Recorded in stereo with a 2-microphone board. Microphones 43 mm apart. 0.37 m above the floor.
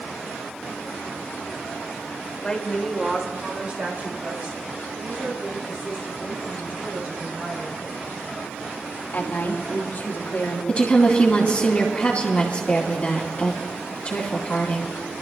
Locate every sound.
2.4 s a woman speaking: 20° left (ahead or behind), 1.5 m; by 7.9 s 65° right (ahead or behind), 6.5 m
9.1 s a woman speaking: 50° left (ahead or behind), 2.5 m
10.7 s a woman speaking: 30° left (ahead or behind), 2.5 m